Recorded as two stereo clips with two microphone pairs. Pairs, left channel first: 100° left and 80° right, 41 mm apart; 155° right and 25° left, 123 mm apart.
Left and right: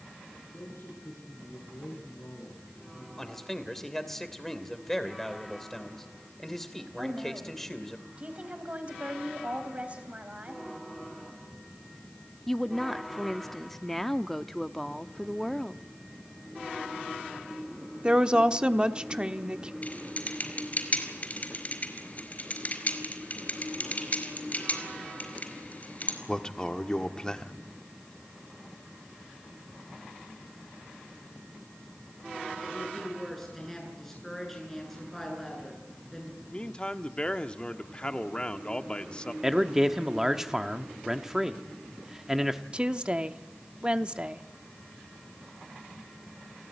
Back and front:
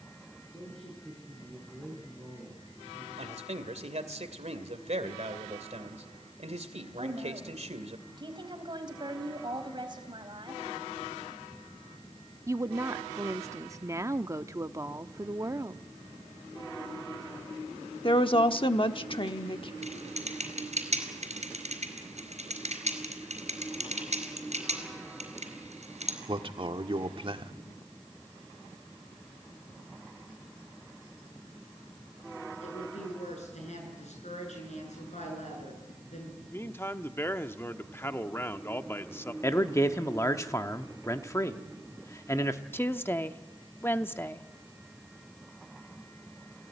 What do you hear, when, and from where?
0.5 s a man speaking: 120° left, 6 m
3.2 s a man speaking: 20° left, 2.5 m
7.0 s a woman speaking: 25° right, 4 m
12.5 s a woman speaking: 20° left, 0.6 m
18.0 s a woman speaking: 135° right, 1.0 m
19.8 s typing on a keyboard: 50° left, 4 m
26.3 s a man speaking: 35° left, 1.3 m
32.6 s a woman speaking: 175° right, 8.5 m
36.5 s a man speaking: 150° left, 0.9 m
39.4 s a man speaking: 140° right, 1.1 m
42.7 s a woman speaking: 105° right, 0.8 m